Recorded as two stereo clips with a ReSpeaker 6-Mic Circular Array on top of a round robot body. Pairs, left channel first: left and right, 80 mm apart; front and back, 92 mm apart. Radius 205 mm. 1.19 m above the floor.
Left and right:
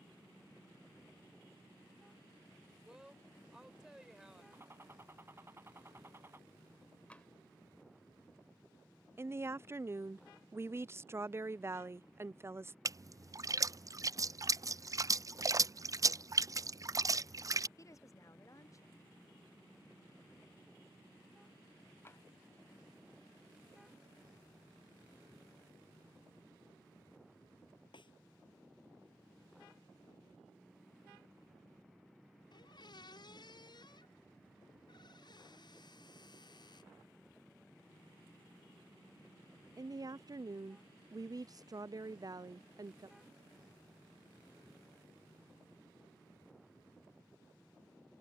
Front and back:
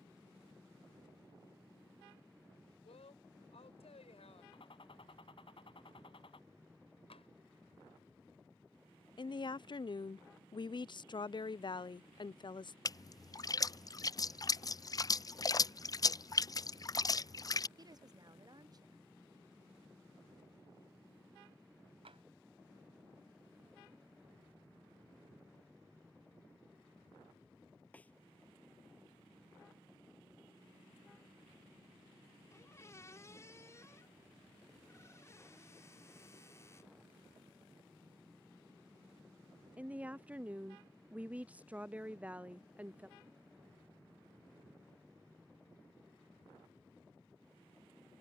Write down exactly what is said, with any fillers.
Well, I'll tell you how. In the afternoon, we reached Strawberry Valley and fell asleep. In the afternoon, we reached Strawberry Valley and fell.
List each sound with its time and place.
2.8 s a woman speaking: 5° right
4.5 s a gunshot: 30° right
7.1 s tapping: 15° left
9.2 s a woman speaking: 35° right
12.8 s a splash: 45° right
17.8 s a woman speaking: 135° left
22.1 s tapping: 155° left
27.9 s a snare drum: 75° left
32.5 s a squeak: 60° left
39.8 s a woman speaking: 110° right